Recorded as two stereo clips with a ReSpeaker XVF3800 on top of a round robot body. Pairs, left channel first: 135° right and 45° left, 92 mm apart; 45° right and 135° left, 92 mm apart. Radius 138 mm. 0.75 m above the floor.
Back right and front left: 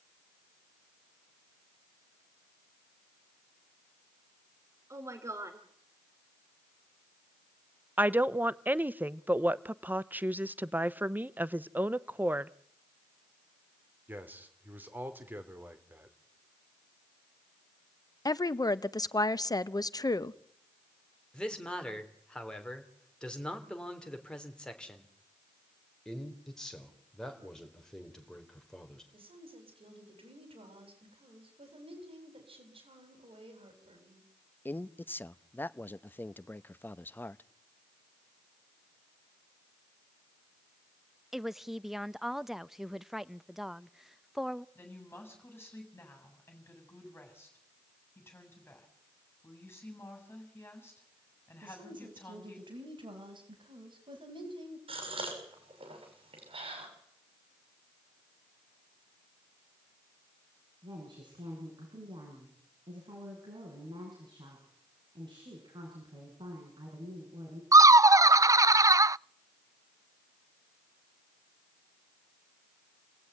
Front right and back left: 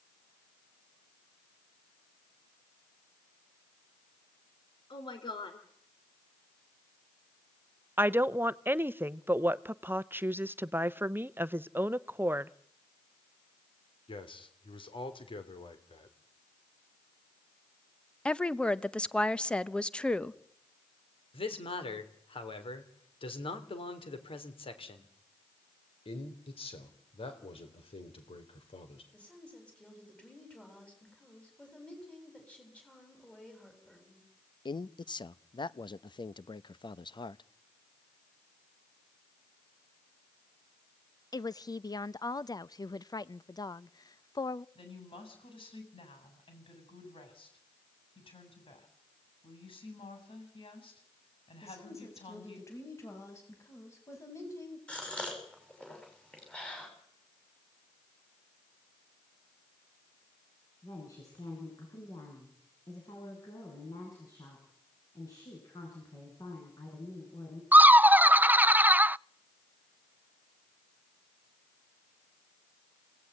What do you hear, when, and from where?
4.9 s a woman speaking: 15° right, 3 m
8.0 s a woman speaking: 95° left, 1.0 m
14.1 s a man speaking: 25° right, 3 m
18.2 s a woman speaking: 120° right, 1.1 m
21.3 s a man speaking: 55° right, 3.5 m
26.1 s a man speaking: 50° right, 4 m
29.1 s a woman speaking: 30° left, 7.5 m
34.6 s a man speaking: 70° right, 0.9 m
41.3 s a woman speaking: 40° right, 0.9 m
44.8 s a woman speaking: 70° right, 7 m
51.6 s a woman speaking: 15° left, 6 m
54.9 s a gasp: 35° left, 7 m
60.8 s a woman speaking: 5° left, 8.5 m
67.7 s laughter: 75° left, 0.5 m